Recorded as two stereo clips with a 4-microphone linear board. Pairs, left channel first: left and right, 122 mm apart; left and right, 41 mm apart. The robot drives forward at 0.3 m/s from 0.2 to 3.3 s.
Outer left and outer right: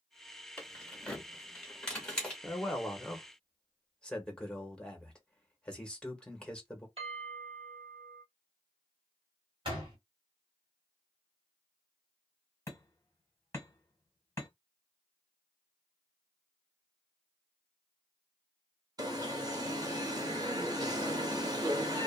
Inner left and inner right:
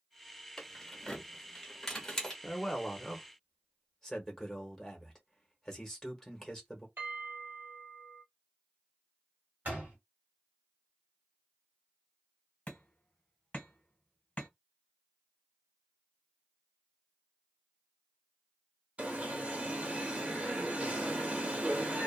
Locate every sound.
0.6 s keys jangling: 10° left (ahead or behind), 0.7 m; by 2.3 s 5° left (ahead or behind), 1.2 m
2.4 s a man speaking: 10° left (ahead or behind), 0.8 m
7.0 s a bell: 60° right (ahead or behind), 1.5 m
9.7 s a door slam: 45° right (ahead or behind), 1.6 m
12.7 s hammering: 20° left (ahead or behind), 1.4 m
19.0 s an alarm: 35° right (ahead or behind), 0.6 m